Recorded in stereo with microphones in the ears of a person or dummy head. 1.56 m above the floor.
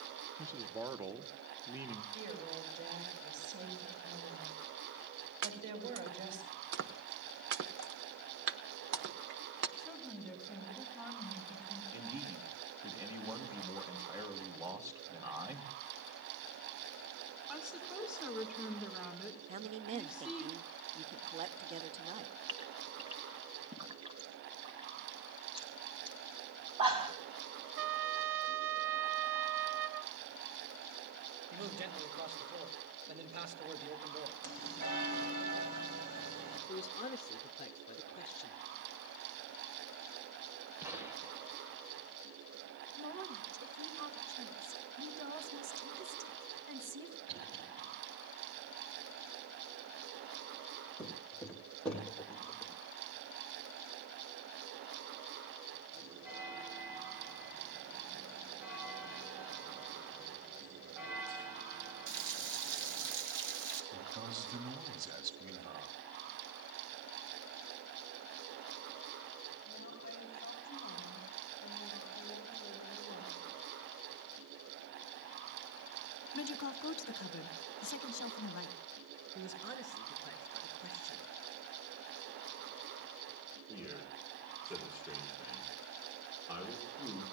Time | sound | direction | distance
0.4 | a man speaking | 20° right (ahead or behind) | 0.8 m
2.1 | a woman speaking | 65° right (ahead or behind) | 6.5 m
5.4 | chopping | 70° right (ahead or behind) | 1.2 m
9.8 | a woman speaking | centre (ahead or behind) | 3 m
11.9 | a man speaking | 20° right (ahead or behind) | 3 m
17.5 | a woman speaking | 5° right (ahead or behind) | 5 m
19.5 | a woman speaking | 35° right (ahead or behind) | 0.6 m
22.5 | a gasp | 30° right (ahead or behind) | 2.5 m
27.8 | a trumpet | 75° right (ahead or behind) | 0.6 m
31.5 | a man speaking | 55° right (ahead or behind) | 1.9 m
34.4 | a bell | 55° right (ahead or behind) | 2.5 m
36.7 | a man speaking | 45° left (ahead or behind) | 0.5 m
40.8 | a gunshot | 15° right (ahead or behind) | 1.3 m
43.0 | a woman speaking | 70° right (ahead or behind) | 1.7 m
47.3 | a cough | 70° right (ahead or behind) | 10 m
51.0 | footsteps | centre (ahead or behind) | 4.5 m
55.9 | a bell | 10° right (ahead or behind) | 8 m
62.1 | a running tap | 70° right (ahead or behind) | 1.7 m
63.9 | a man speaking | 50° right (ahead or behind) | 2.5 m
69.7 | a woman speaking | 50° left (ahead or behind) | 9 m
76.3 | a woman speaking | 80° left | 1.3 m
79.3 | a man speaking | 60° right (ahead or behind) | 3.5 m
83.7 | a man speaking | 15° right (ahead or behind) | 6 m